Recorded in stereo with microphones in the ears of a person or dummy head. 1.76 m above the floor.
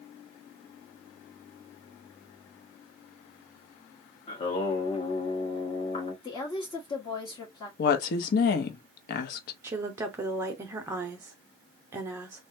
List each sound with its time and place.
4.3 s singing: 30° left (ahead or behind), 1.2 m
6.2 s a woman speaking: 25° left (ahead or behind), 1.5 m
7.8 s a woman speaking: 60° left (ahead or behind), 0.8 m
9.6 s a woman speaking: 15° right (ahead or behind), 0.5 m